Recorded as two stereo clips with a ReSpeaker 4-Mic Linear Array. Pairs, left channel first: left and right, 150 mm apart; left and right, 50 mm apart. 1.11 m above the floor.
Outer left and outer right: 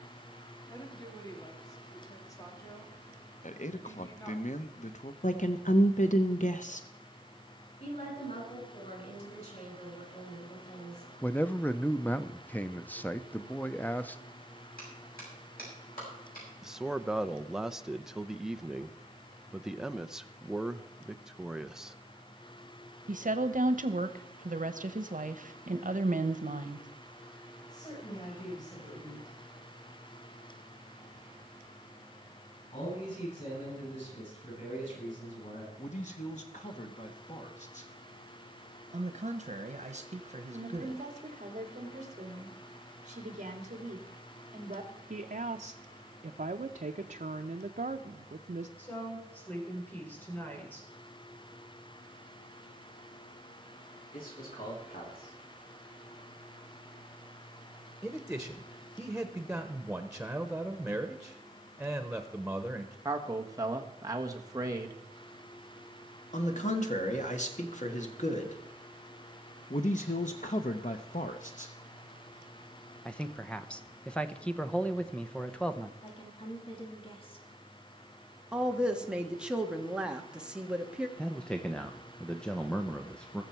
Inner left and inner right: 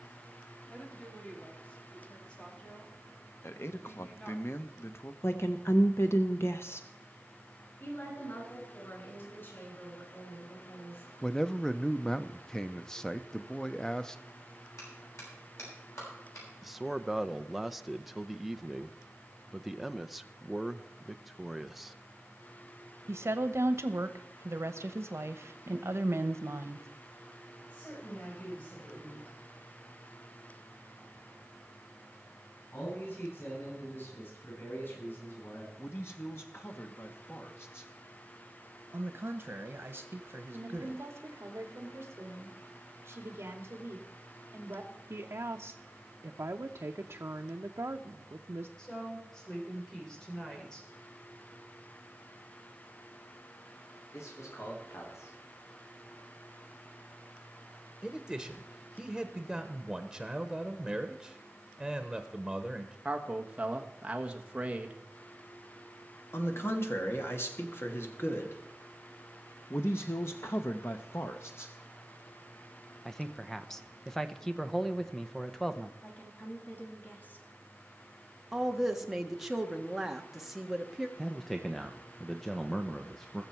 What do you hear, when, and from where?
0.7 s a woman speaking: 25° left (ahead or behind), 3 m
3.4 s a man speaking: 55° left (ahead or behind), 0.8 m
5.2 s a woman speaking: 55° left (ahead or behind), 0.7 m
7.8 s a woman speaking: 50° left (ahead or behind), 6.5 m
11.2 s a man speaking: 10° left (ahead or behind), 0.6 m
14.8 s a clap: 80° left, 6.5 m
16.6 s a man speaking: 5° right (ahead or behind), 0.6 m
23.1 s a woman speaking: 60° right (ahead or behind), 0.9 m
27.7 s a woman speaking: 55° left (ahead or behind), 5 m
32.7 s a man speaking: 55° left (ahead or behind), 7.5 m
35.8 s a man speaking: 55° left (ahead or behind), 1.1 m
38.9 s a man speaking: 50° right (ahead or behind), 1.0 m
40.5 s a woman speaking: 50° right (ahead or behind), 3 m
45.1 s a woman speaking: 70° right (ahead or behind), 0.6 m
48.8 s a woman speaking: 10° left (ahead or behind), 4 m
54.1 s a man speaking: 75° left (ahead or behind), 3 m
58.0 s a man speaking: 5° right (ahead or behind), 1.0 m
63.0 s a man speaking: 25° right (ahead or behind), 1.5 m
66.3 s a man speaking: 55° left (ahead or behind), 1.8 m
69.7 s a man speaking: 60° left (ahead or behind), 0.7 m
73.0 s a man speaking: 5° left (ahead or behind), 0.9 m
76.0 s a woman speaking: 35° left (ahead or behind), 2.5 m
78.5 s a woman speaking: 5° right (ahead or behind), 1.4 m
81.2 s a man speaking: 5° left (ahead or behind), 0.8 m